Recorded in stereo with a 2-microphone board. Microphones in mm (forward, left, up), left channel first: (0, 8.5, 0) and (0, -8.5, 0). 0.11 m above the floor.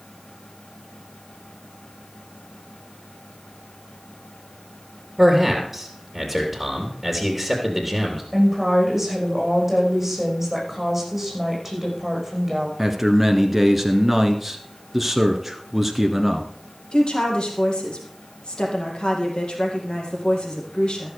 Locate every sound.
5.2 s a man speaking: 10° right (ahead or behind), 2.5 m
8.3 s a woman speaking: 10° right (ahead or behind), 6.5 m
12.8 s a man speaking: 10° right (ahead or behind), 1.2 m
16.9 s a woman speaking: 65° left (ahead or behind), 3.5 m